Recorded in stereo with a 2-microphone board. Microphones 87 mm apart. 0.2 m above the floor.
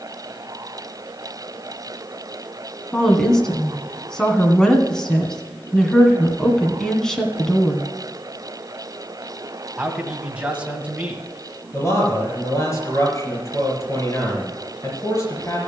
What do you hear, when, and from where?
2.9 s a woman speaking: 5° left (ahead or behind), 1.9 m
9.8 s a man speaking: 15° right (ahead or behind), 1.7 m
11.7 s a man speaking: 40° left (ahead or behind), 4.5 m